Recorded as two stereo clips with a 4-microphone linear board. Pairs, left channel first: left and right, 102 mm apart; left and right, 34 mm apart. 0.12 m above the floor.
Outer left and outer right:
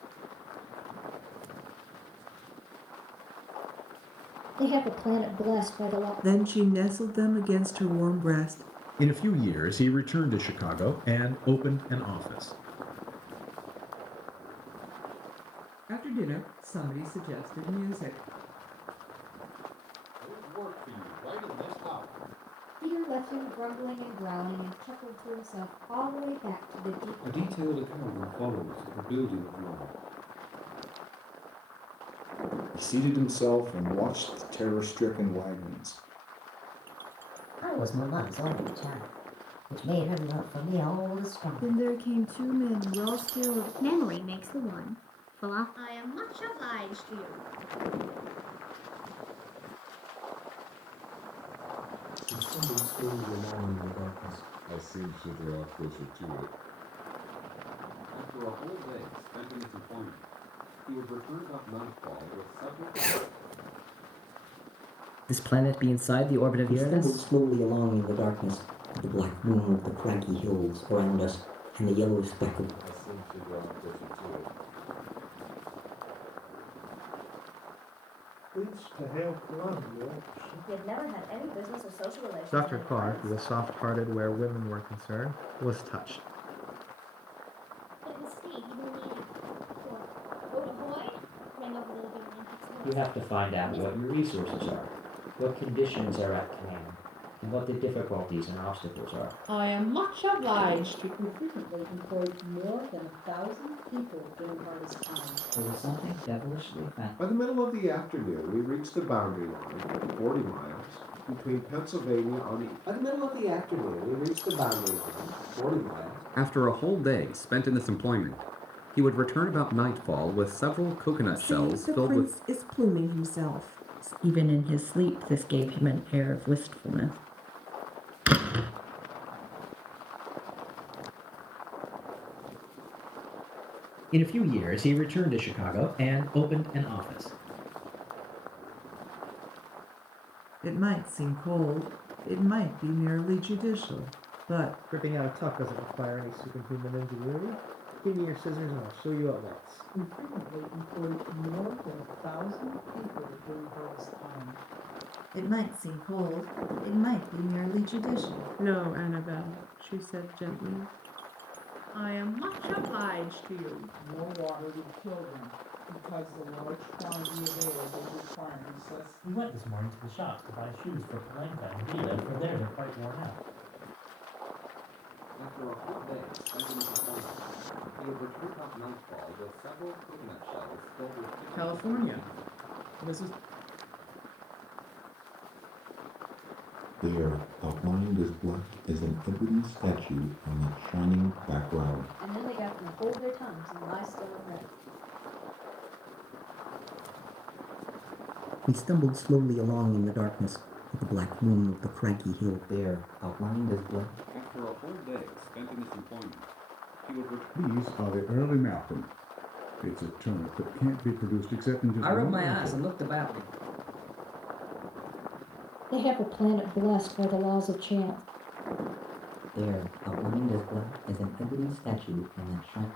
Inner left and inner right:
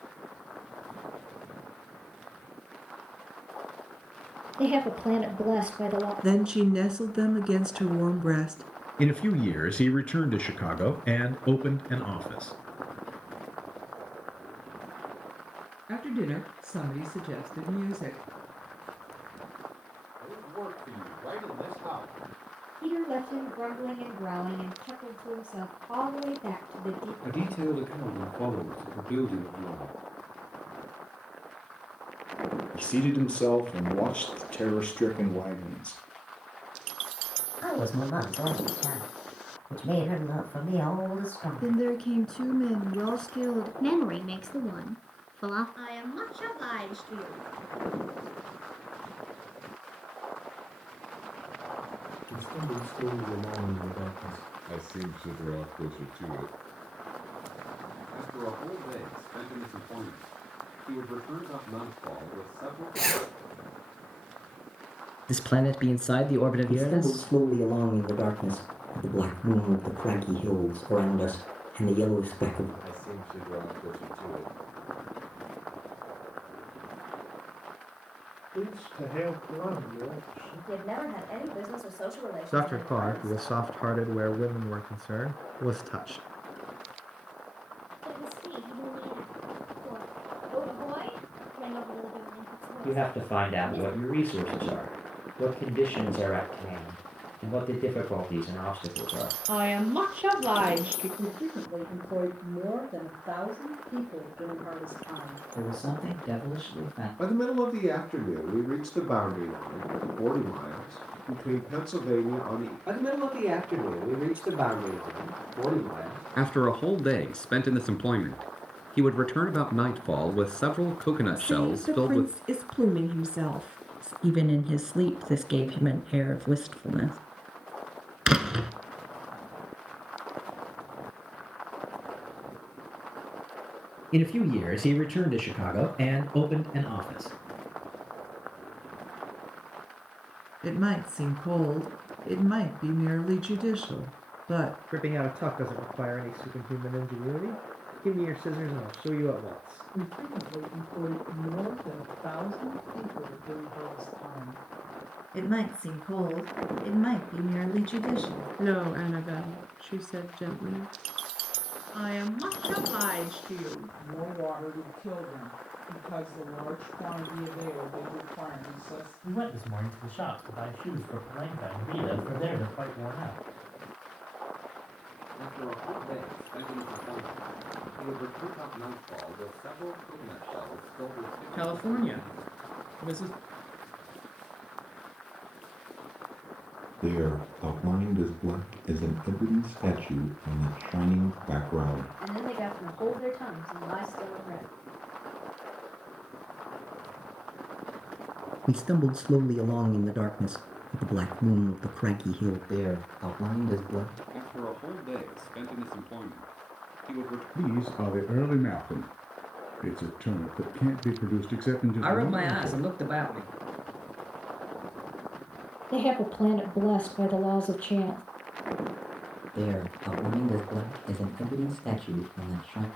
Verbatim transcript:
They have a planet blessed by the law. Then she nestled them against her warm breast. In a few years, he returned to Chicago and opened an office. After dinner, somebody suggested music. Good work for you, right in this house. Peter left him grumbling and growling and chuckled to himself all the way back to the deep. A detailed account of photos of the building of Rome. He seated himself and watched the terror-stricken wagons. I was Mamma's only child, which made her love for me all the stronger. Then there came two men, well skilled. Memory makes the one. Phila. I am much obliged to you. Is somebody still alone in the darkness? I seem to draw closer to it. After a whole day spent in his employment, he would return up Mountfall with several... This planet be inside the orbit of Uranus? He stumbled slowly along in the darkness, the black moon of the craggy hills around us, and the yellow speckled... I seem to draw closer to it. It's to help run your He had never had any business or social relations. Doctor Clark, who was soft-hearted where women were concerned, was touched. You have to find out what your resources are, what conditions are at hand, and what the difficulties and obstacles are. I am much obliged to consistently employed more than a thousand people during hardest time. There was something devilishly fat. By the middle of the afternoon, we reached the boundary line, forty miles, between Pennsylvania on the... By the middle of the afternoon, we reached the boundary line, forty miles. After a whole day spent in this employment, he would return about nightfall with several coconut shells filled with... The prince is pluming himself. Even in his sleep, this gave him an air of wistfulness. In a few years, he returned to Chicago and opened an office. It might seem cold. It might be merely judicial, but... Ripping out a tuck doesn't require any superhuman ingenuity. Give me your scissors and I'll show you at once. We frequently employed more than a thousand people during this time. It might seem cold. It might be merely judicial. No, Annabelle, she said gently. I am much obliged to you. More water to kill them, because the large quantity of air they require us. We went this morning to the shops to buy shoes for Palenka and Vita, for theirs are quite worn out. After a whole day spent in his employment, he would return up Nightfall with several coconut shells filled with... California. Missus There, outlined as black as an ebony statue on a shining background. And then they got them to hold their tongues and lie still and red. We stumbled slowly along in the darkness, with the black moon of the craggy hill there, outlined as black. After a whole day spent in this employment, he would return. These are the early Malcolm. It's a turnip that can't be produced except in just I rubbed my eyes and looked about me. They have a planet blessed by the laws of chance. There, outlined as black as an ebony statue on that shrine.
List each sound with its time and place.
4.6 s a woman speaking: 40° right (ahead or behind), 2.5 m
6.2 s a woman speaking: 25° right (ahead or behind), 1.2 m
9.0 s a man speaking: 40° left (ahead or behind), 1.4 m
15.9 s a woman speaking: 25° right (ahead or behind), 1.6 m
20.2 s a man speaking: 70° right (ahead or behind), 4.5 m
22.8 s a woman speaking: 40° right (ahead or behind), 2.5 m
27.2 s a man speaking: 60° left (ahead or behind), 3 m
32.7 s a man speaking: 40° left (ahead or behind), 3 m
37.6 s a woman speaking: 60° left (ahead or behind), 6.5 m
41.6 s a woman speaking: 20° left (ahead or behind), 1.1 m
43.8 s a woman speaking: 20° left (ahead or behind), 1.0 m
45.8 s a woman speaking: 5° left (ahead or behind), 1.8 m
52.3 s a man speaking: 55° left (ahead or behind), 3.5 m
54.7 s a man speaking: 40° right (ahead or behind), 1.5 m
58.1 s a man speaking: 60° right (ahead or behind), 4.5 m
63.0 s a zipper: 10° left (ahead or behind), 2.0 m
65.3 s a man speaking: 20° left (ahead or behind), 1.2 m
66.7 s a man speaking: 60° left (ahead or behind), 4 m
72.8 s a man speaking: 45° left (ahead or behind), 6.5 m
78.5 s a man speaking: 30° left (ahead or behind), 5.5 m
80.7 s a woman speaking: 5° right (ahead or behind), 6.5 m
82.5 s a man speaking: 10° left (ahead or behind), 1.1 m
88.0 s a woman speaking: 70° right (ahead or behind), 3.5 m
92.8 s a man speaking: 60° left (ahead or behind), 2.5 m
99.5 s a woman speaking: 50° right (ahead or behind), 2.5 m
101.2 s a woman speaking: 70° right (ahead or behind), 5 m
105.5 s a man speaking: 15° left (ahead or behind), 4.5 m
107.2 s a man speaking: 20° left (ahead or behind), 3 m
112.9 s a man speaking: 50° right (ahead or behind), 3.5 m
116.4 s a man speaking: 30° left (ahead or behind), 1.2 m
121.4 s a woman speaking: 30° right (ahead or behind), 1.4 m
124.2 s a woman speaking: 15° right (ahead or behind), 1.4 m
128.3 s a door slam: 15° right (ahead or behind), 0.9 m
134.1 s a man speaking: centre (ahead or behind), 1.9 m
140.6 s a woman speaking: 20° right (ahead or behind), 1.2 m
144.9 s a man speaking: 45° right (ahead or behind), 1.4 m
149.9 s a woman speaking: 40° left (ahead or behind), 5.5 m
155.3 s a woman speaking: 35° left (ahead or behind), 1.9 m
158.6 s a woman speaking: 20° right (ahead or behind), 1.2 m
161.9 s a woman speaking: 20° right (ahead or behind), 1.6 m
164.0 s a woman speaking: 55° left (ahead or behind), 3.5 m
169.2 s a man speaking: 70° left (ahead or behind), 5 m
175.4 s a man speaking: 55° left (ahead or behind), 5.5 m
181.5 s a woman speaking: 35° left (ahead or behind), 2 m
187.0 s a man speaking: 55° right (ahead or behind), 3 m
192.2 s a woman speaking: 40° left (ahead or behind), 6 m
198.7 s a man speaking: 30° right (ahead or behind), 1.3 m
202.7 s a man speaking: 20° left (ahead or behind), 4 m
204.3 s a man speaking: 15° left (ahead or behind), 3 m
207.6 s a man speaking: 35° left (ahead or behind), 1.4 m
212.0 s a man speaking: 35° right (ahead or behind), 2 m
215.9 s a woman speaking: 45° left (ahead or behind), 3 m
219.6 s a man speaking: 10° left (ahead or behind), 3.5 m